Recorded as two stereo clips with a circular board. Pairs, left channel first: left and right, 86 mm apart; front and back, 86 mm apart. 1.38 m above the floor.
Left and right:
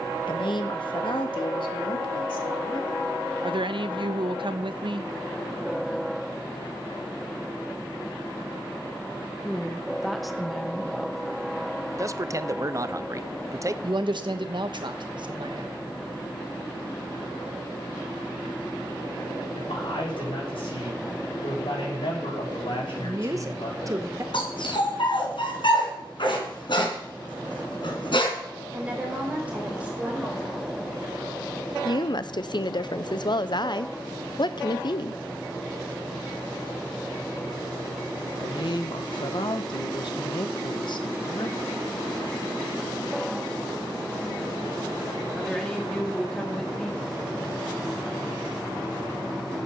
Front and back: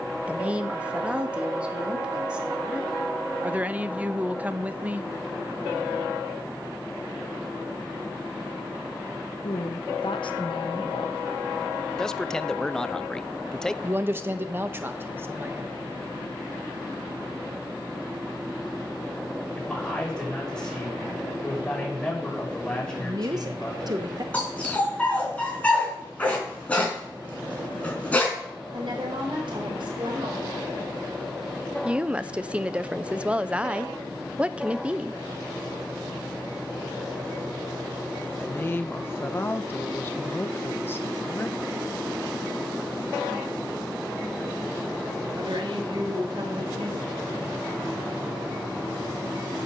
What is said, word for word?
The name of Feraldo was more translated. Are there any of you who will come with me? Ooh, that's the man we love. Just pretend that we're not hungry. You take. You understand it now, Trot, said Michael. My eyes did not deceive you. You're a dying member of the Latcher music to the pets. Another moment and explain all. You must have seen the difference as well as I. What can it be? The name of Feraldo was removed, sir. Are there any of you who will come with me?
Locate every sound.
0.3 s a woman speaking: 105° left, 1.0 m
3.4 s a woman speaking: 105° right, 0.7 m
9.4 s a woman speaking: straight ahead, 1.1 m
12.0 s a man speaking: 80° right, 0.5 m
13.8 s a man speaking: 115° right, 1.1 m
19.5 s a man speaking: 80° left, 7 m
23.0 s a woman speaking: 140° right, 1.2 m
24.3 s a dog barking: 75° left, 4 m
28.7 s a woman speaking: 165° right, 5 m
31.9 s a woman speaking: 105° left, 0.6 m
38.4 s a woman speaking: 65° left, 1.3 m
45.4 s a woman speaking: 170° left, 2.5 m